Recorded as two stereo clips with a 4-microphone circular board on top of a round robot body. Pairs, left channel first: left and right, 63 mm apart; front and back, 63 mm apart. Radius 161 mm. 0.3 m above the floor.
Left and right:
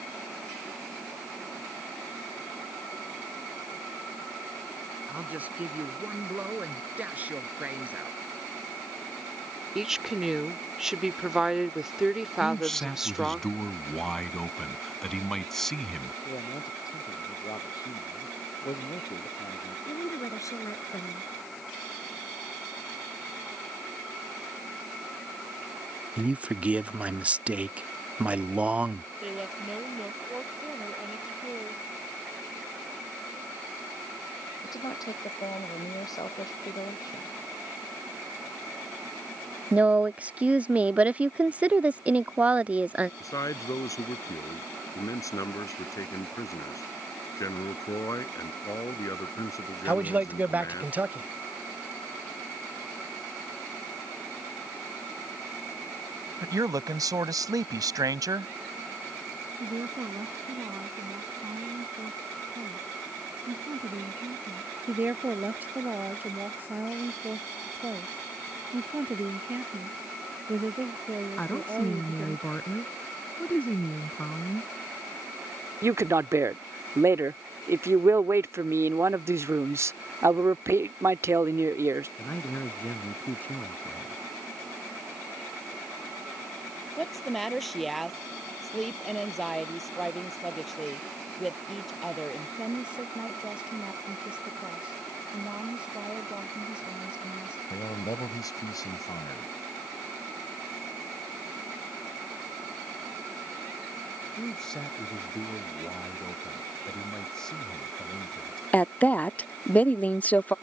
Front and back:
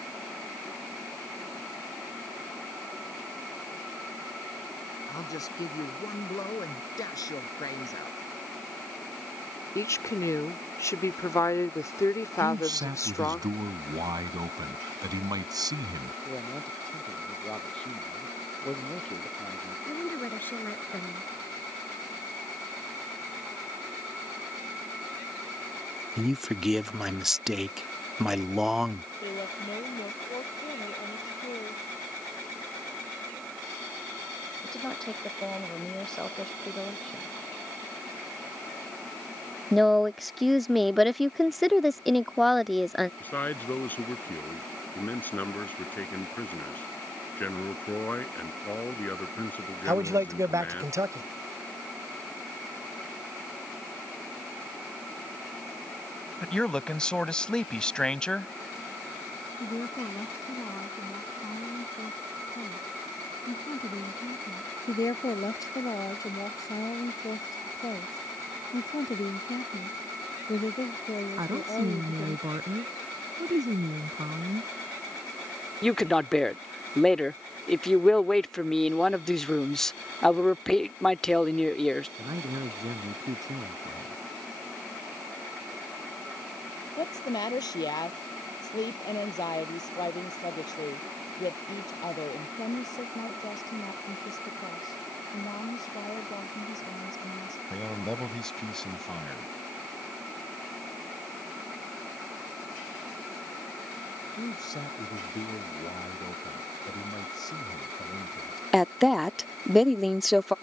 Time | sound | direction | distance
5.1 | a man speaking | 25° right | ?
9.8 | a woman speaking | 10° right | ?
12.4 | a man speaking | 175° left | ?
16.2 | a man speaking | 75° left | ?
19.9 | a woman speaking | 60° left | ?
26.2 | a man speaking | 105° right | ?
29.2 | a woman speaking | 10° right | ?
34.6 | a woman speaking | 80° left | ?
39.7 | a woman speaking | 95° right | ?
43.2 | a man speaking | 60° left | ?
49.9 | a man speaking | 150° right | ?
56.4 | a man speaking | 75° right | ?
59.6 | a woman speaking | 50° right | ?
64.9 | a woman speaking | 25° right | ?
71.4 | a woman speaking | 165° left | ?
75.8 | a man speaking | 80° right | ?
82.2 | a man speaking | 155° left | ?
87.0 | a woman speaking | 5° left | ?
92.6 | a woman speaking | 15° right | ?
97.7 | a man speaking | 80° left | ?
104.4 | a man speaking | 10° left | ?
108.7 | a woman speaking | 95° left | ?